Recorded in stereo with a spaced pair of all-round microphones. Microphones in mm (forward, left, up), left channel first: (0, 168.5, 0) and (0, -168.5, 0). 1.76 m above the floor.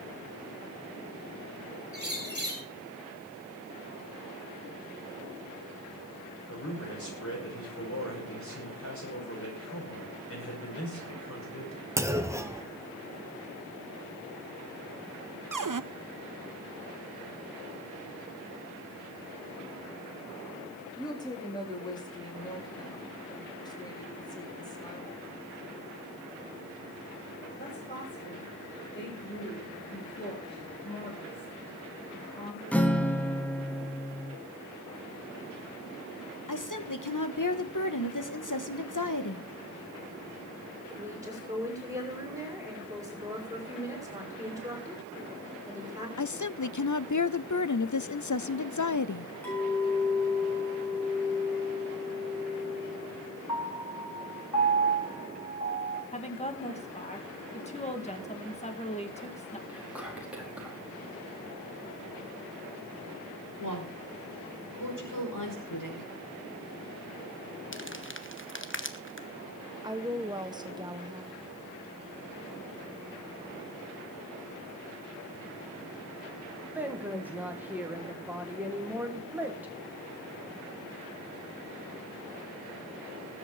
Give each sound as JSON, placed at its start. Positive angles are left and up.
{"t": 1.9, "sound": "a bird", "side_deg": -30, "distance_m": 4.5}
{"t": 6.5, "sound": "a man speaking", "side_deg": 40, "distance_m": 5.5}
{"t": 12.0, "sound": "a clunk", "side_deg": -10, "distance_m": 1.2}
{"t": 15.5, "sound": "a cupboard door", "side_deg": -65, "distance_m": 0.6}
{"t": 21.0, "sound": "a woman speaking", "side_deg": 10, "distance_m": 3.5}
{"t": 27.6, "sound": "a woman speaking", "side_deg": 15, "distance_m": 10.0}
{"t": 32.7, "sound": "a guitar", "side_deg": 5, "distance_m": 1.2}
{"t": 36.5, "sound": "a woman speaking", "side_deg": 65, "distance_m": 1.5}
{"t": 40.9, "sound": "a woman speaking", "side_deg": -10, "distance_m": 5.5}
{"t": 46.2, "sound": "a woman speaking", "side_deg": 60, "distance_m": 0.6}
{"t": 49.4, "sound": "a clink", "side_deg": 5, "distance_m": 8.5}
{"t": 53.5, "sound": "a piano", "side_deg": 60, "distance_m": 2.5}
{"t": 56.1, "sound": "a woman speaking", "side_deg": 20, "distance_m": 2.5}
{"t": 59.7, "sound": "whispering", "side_deg": -5, "distance_m": 4.5}
{"t": 63.6, "sound": "a woman speaking", "side_deg": 65, "distance_m": 5.5}
{"t": 67.7, "sound": "crumpling", "side_deg": 35, "distance_m": 1.1}
{"t": 69.8, "sound": "a woman speaking", "side_deg": -10, "distance_m": 0.7}
{"t": 76.8, "sound": "a woman speaking", "side_deg": -5, "distance_m": 2.0}